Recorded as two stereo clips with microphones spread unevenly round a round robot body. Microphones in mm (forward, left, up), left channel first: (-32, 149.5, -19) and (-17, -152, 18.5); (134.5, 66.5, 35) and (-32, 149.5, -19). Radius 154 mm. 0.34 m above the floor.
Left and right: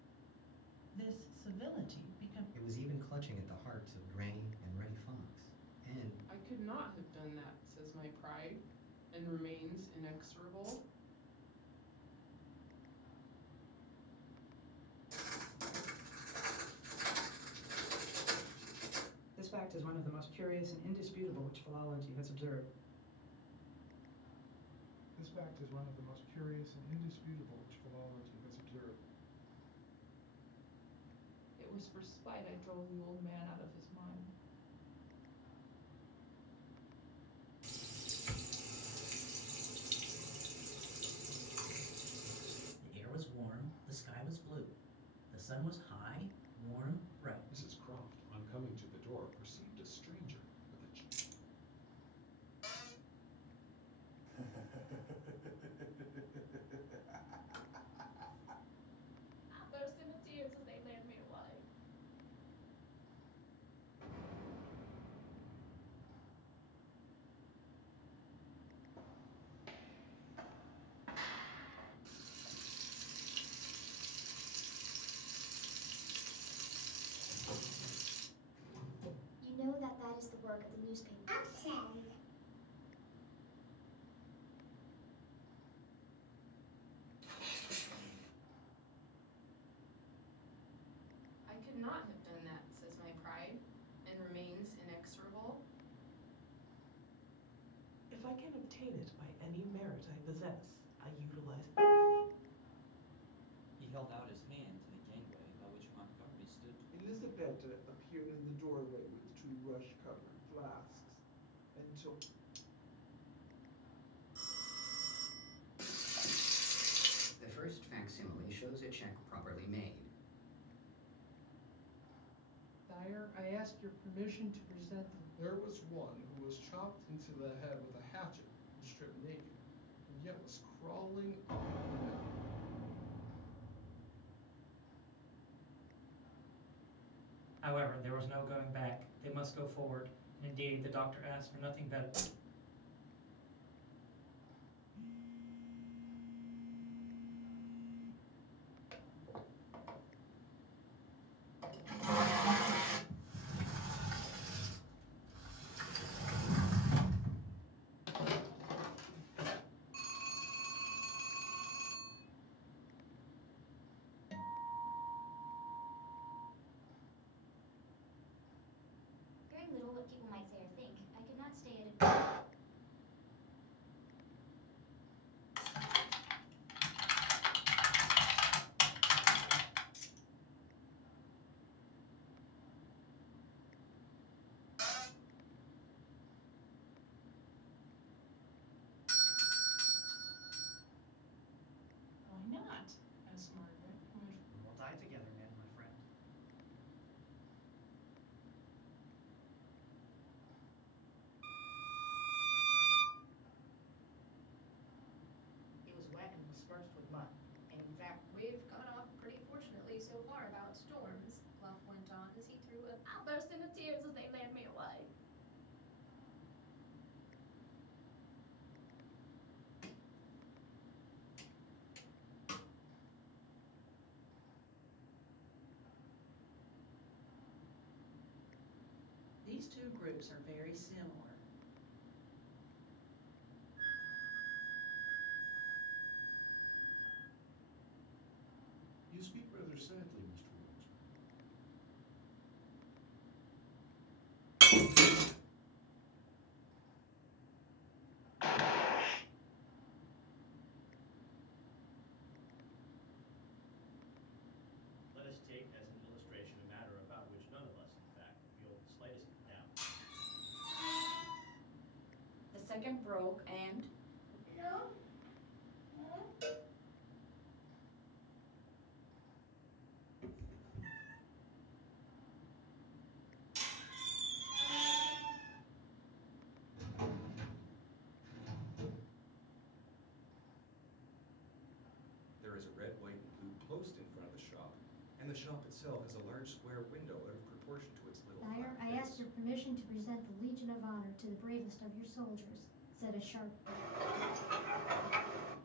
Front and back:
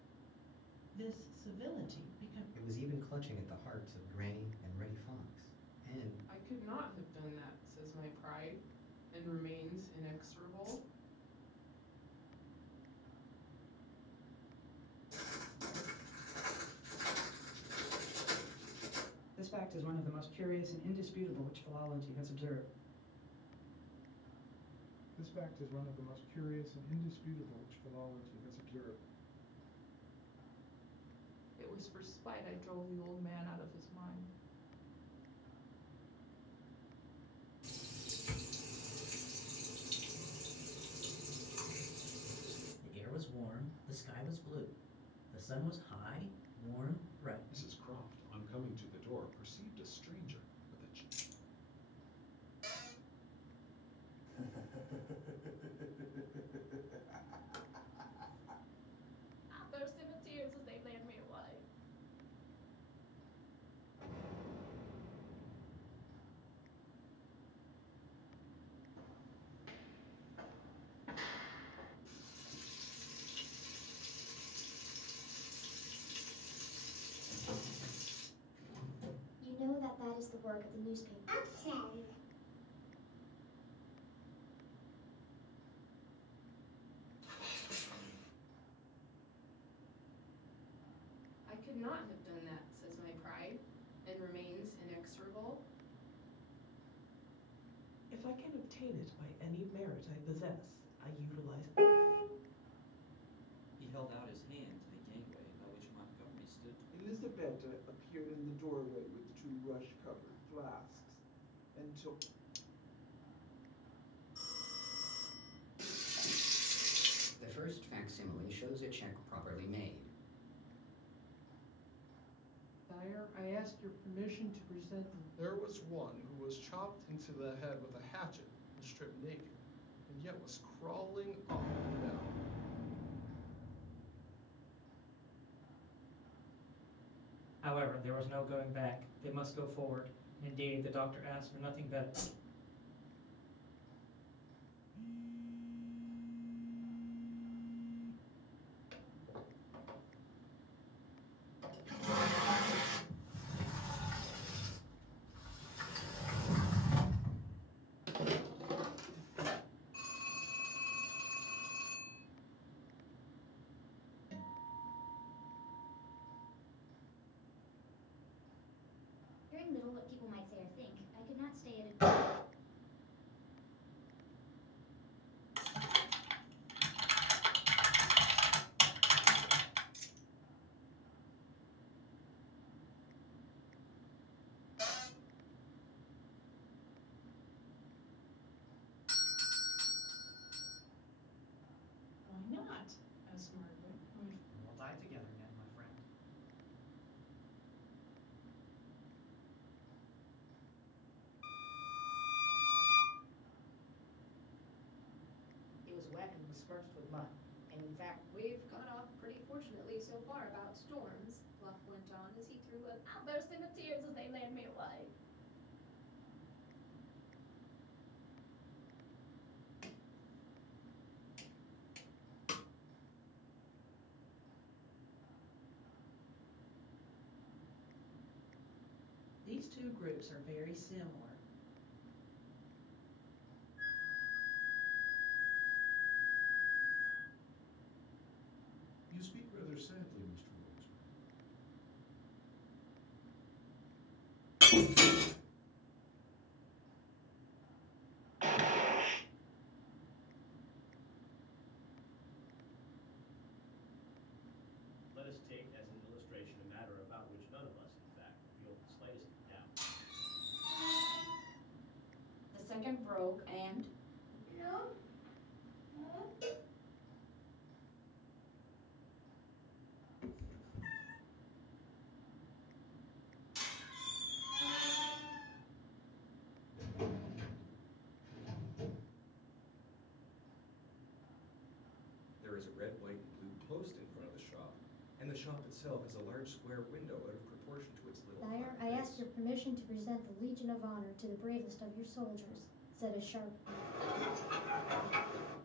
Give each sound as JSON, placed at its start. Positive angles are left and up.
{"t": 0.9, "sound": "a woman speaking", "azimuth_deg": 180, "distance_m": 1.4}
{"t": 2.5, "sound": "a man speaking", "azimuth_deg": -120, "distance_m": 2.0}
{"t": 6.3, "sound": "a woman speaking", "azimuth_deg": -160, "distance_m": 1.3}
{"t": 10.6, "sound": "a whoosh", "azimuth_deg": -155, "distance_m": 0.8}
{"t": 15.1, "sound": "writing", "azimuth_deg": -150, "distance_m": 1.1}
{"t": 19.4, "sound": "a man speaking", "azimuth_deg": -155, "distance_m": 1.6}
{"t": 25.2, "sound": "a man speaking", "azimuth_deg": -70, "distance_m": 1.4}
{"t": 31.6, "sound": "a woman speaking", "azimuth_deg": 70, "distance_m": 0.9}
{"t": 37.6, "sound": "a running tap", "azimuth_deg": -155, "distance_m": 1.1}
{"t": 42.8, "sound": "a man speaking", "azimuth_deg": -85, "distance_m": 2.0}
{"t": 47.5, "sound": "a man speaking", "azimuth_deg": -20, "distance_m": 0.9}
{"t": 51.1, "sound": "a dropped coin", "azimuth_deg": -50, "distance_m": 0.7}
{"t": 52.6, "sound": "a cupboard door", "azimuth_deg": 115, "distance_m": 1.5}
{"t": 54.3, "sound": "laughter", "azimuth_deg": -155, "distance_m": 1.3}
{"t": 57.5, "sound": "tapping", "azimuth_deg": 45, "distance_m": 1.2}
{"t": 59.5, "sound": "a woman speaking", "azimuth_deg": 85, "distance_m": 1.0}
{"t": 64.0, "sound": "an explosion", "azimuth_deg": 125, "distance_m": 1.4}
{"t": 69.0, "sound": "footsteps", "azimuth_deg": 175, "distance_m": 0.9}
{"t": 72.0, "sound": "frying", "azimuth_deg": -95, "distance_m": 0.9}
{"t": 77.3, "sound": "a drawer", "azimuth_deg": 105, "distance_m": 1.1}
{"t": 79.4, "sound": "a woman speaking", "azimuth_deg": -140, "distance_m": 1.8}
{"t": 81.3, "sound": "a child speaking", "azimuth_deg": -135, "distance_m": 2.0}
{"t": 87.2, "sound": "a sneeze", "azimuth_deg": -125, "distance_m": 0.9}
{"t": 91.5, "sound": "a woman speaking", "azimuth_deg": -135, "distance_m": 1.9}
{"t": 98.1, "sound": "a woman speaking", "azimuth_deg": -80, "distance_m": 1.2}
{"t": 101.8, "sound": "a piano", "azimuth_deg": 125, "distance_m": 0.8}
{"t": 103.8, "sound": "a man speaking", "azimuth_deg": -20, "distance_m": 1.2}
{"t": 106.9, "sound": "a woman speaking", "azimuth_deg": -50, "distance_m": 1.0}
{"t": 112.2, "sound": "cutlery clinking", "azimuth_deg": 5, "distance_m": 0.5}
{"t": 114.3, "sound": "a phone ringing", "azimuth_deg": -130, "distance_m": 2.0}
{"t": 115.8, "sound": "frying", "azimuth_deg": 170, "distance_m": 1.0}
{"t": 117.4, "sound": "a man speaking", "azimuth_deg": 130, "distance_m": 1.2}
{"t": 122.9, "sound": "a woman speaking", "azimuth_deg": -140, "distance_m": 1.3}
{"t": 125.4, "sound": "a man speaking", "azimuth_deg": 85, "distance_m": 1.0}
{"t": 131.5, "sound": "an explosion", "azimuth_deg": 100, "distance_m": 1.4}
{"t": 137.6, "sound": "a man speaking", "azimuth_deg": -130, "distance_m": 2.0}
{"t": 142.1, "sound": "a whoosh", "azimuth_deg": -85, "distance_m": 0.6}
{"t": 144.9, "sound": "a phone buzzing", "azimuth_deg": -135, "distance_m": 1.5}
{"t": 148.9, "sound": "a toilet flushing", "azimuth_deg": -170, "distance_m": 0.8}
{"t": 153.1, "sound": "a sliding door", "azimuth_deg": -120, "distance_m": 2.0}
{"t": 158.1, "sound": "footsteps", "azimuth_deg": 100, "distance_m": 0.6}
{"t": 159.9, "sound": "a phone ringing", "azimuth_deg": -140, "distance_m": 1.7}
{"t": 164.3, "sound": "a guitar", "azimuth_deg": 175, "distance_m": 0.6}
{"t": 169.5, "sound": "a woman speaking", "azimuth_deg": -85, "distance_m": 1.4}
{"t": 172.0, "sound": "a clap", "azimuth_deg": -90, "distance_m": 2.0}
{"t": 175.6, "sound": "typing on a keyboard", "azimuth_deg": 90, "distance_m": 0.7}
{"t": 179.9, "sound": "a dropped coin", "azimuth_deg": 110, "distance_m": 1.1}
{"t": 184.8, "sound": "a cupboard door", "azimuth_deg": -135, "distance_m": 2.0}
{"t": 189.1, "sound": "a doorbell", "azimuth_deg": -140, "distance_m": 2.0}
{"t": 192.3, "sound": "a woman speaking", "azimuth_deg": -95, "distance_m": 1.8}
{"t": 194.5, "sound": "a man speaking", "azimuth_deg": -130, "distance_m": 2.5}
{"t": 201.4, "sound": "a violin", "azimuth_deg": -45, "distance_m": 0.6}
{"t": 205.8, "sound": "a man speaking", "azimuth_deg": 120, "distance_m": 1.8}
{"t": 208.3, "sound": "a woman speaking", "azimuth_deg": -145, "distance_m": 2.0}
{"t": 213.1, "sound": "a woman speaking", "azimuth_deg": -120, "distance_m": 1.6}
{"t": 219.8, "sound": "chopping", "azimuth_deg": 75, "distance_m": 1.9}
{"t": 222.5, "sound": "a snare drum", "azimuth_deg": 35, "distance_m": 0.5}
{"t": 229.4, "sound": "a woman speaking", "azimuth_deg": -135, "distance_m": 1.8}
{"t": 233.8, "sound": "a flute", "azimuth_deg": -125, "distance_m": 1.8}
{"t": 239.1, "sound": "a man speaking", "azimuth_deg": -85, "distance_m": 1.8}
{"t": 244.6, "sound": "breaking glass", "azimuth_deg": -130, "distance_m": 1.4}
{"t": 248.4, "sound": "a gunshot", "azimuth_deg": 100, "distance_m": 0.6}
{"t": 255.1, "sound": "a man speaking", "azimuth_deg": -140, "distance_m": 2.0}
{"t": 259.8, "sound": "a squeak", "azimuth_deg": 95, "distance_m": 1.4}
{"t": 262.5, "sound": "a woman speaking", "azimuth_deg": -140, "distance_m": 2.0}
{"t": 264.5, "sound": "a child speaking", "azimuth_deg": -140, "distance_m": 1.8}
{"t": 266.4, "sound": "a cowbell", "azimuth_deg": -105, "distance_m": 1.3}
{"t": 270.2, "sound": "a cat meowing", "azimuth_deg": -15, "distance_m": 0.6}
{"t": 273.6, "sound": "a squeak", "azimuth_deg": -150, "distance_m": 0.6}
{"t": 276.8, "sound": "a drawer", "azimuth_deg": -100, "distance_m": 1.7}
{"t": 282.4, "sound": "a man speaking", "azimuth_deg": -95, "distance_m": 1.1}
{"t": 288.4, "sound": "a woman speaking", "azimuth_deg": 95, "distance_m": 1.6}
{"t": 293.7, "sound": "dishes clattering", "azimuth_deg": -150, "distance_m": 1.5}